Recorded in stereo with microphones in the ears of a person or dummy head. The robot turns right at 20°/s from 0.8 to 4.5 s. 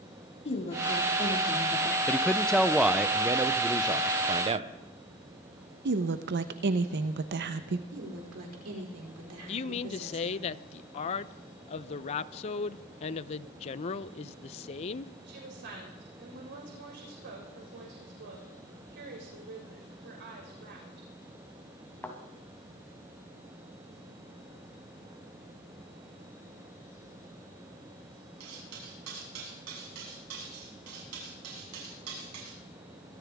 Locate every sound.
0.5 s a woman speaking: 35° left (ahead or behind), 2.5 m; by 2.0 s 15° left (ahead or behind), 2.5 m
2.1 s a man speaking: 165° left, 0.7 m; by 4.7 s 145° right, 0.7 m
5.8 s a woman speaking: 50° right (ahead or behind), 1.1 m
7.9 s a woman speaking: 70° right (ahead or behind), 4.5 m
9.5 s a man speaking: 35° left (ahead or behind), 0.7 m
15.3 s a woman speaking: 50° right (ahead or behind), 6 m
22.0 s a thud: 10° left (ahead or behind), 2.5 m
28.4 s cutlery clinking: 85° right, 6.5 m